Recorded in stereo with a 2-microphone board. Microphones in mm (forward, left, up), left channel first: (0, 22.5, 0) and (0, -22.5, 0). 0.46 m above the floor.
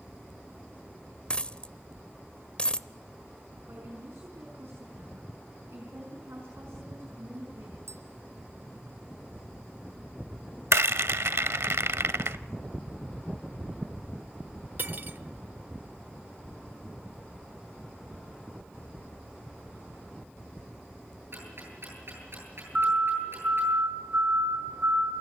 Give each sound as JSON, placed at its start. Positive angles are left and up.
{"t": 1.3, "sound": "a dropped coin", "side_deg": 25, "distance_m": 0.6}
{"t": 3.7, "sound": "a woman speaking", "side_deg": -75, "distance_m": 4.5}
{"t": 7.9, "sound": "tapping", "side_deg": -80, "distance_m": 2.5}
{"t": 10.7, "sound": "a rattle", "side_deg": -75, "distance_m": 0.6}
{"t": 14.8, "sound": "cutlery clinking", "side_deg": -50, "distance_m": 0.8}
{"t": 21.3, "sound": "ticking", "side_deg": -60, "distance_m": 9.0}
{"t": 22.8, "sound": "a siren", "side_deg": -30, "distance_m": 5.0}